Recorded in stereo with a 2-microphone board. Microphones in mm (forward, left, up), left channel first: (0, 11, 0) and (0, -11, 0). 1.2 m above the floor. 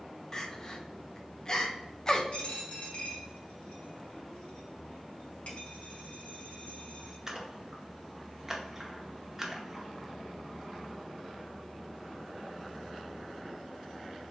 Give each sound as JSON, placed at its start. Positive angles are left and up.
{"t": 0.3, "sound": "crying", "side_deg": 25, "distance_m": 0.6}
{"t": 2.3, "sound": "a dropped coin", "side_deg": 55, "distance_m": 1.9}
{"t": 7.3, "sound": "a splash", "side_deg": -15, "distance_m": 0.8}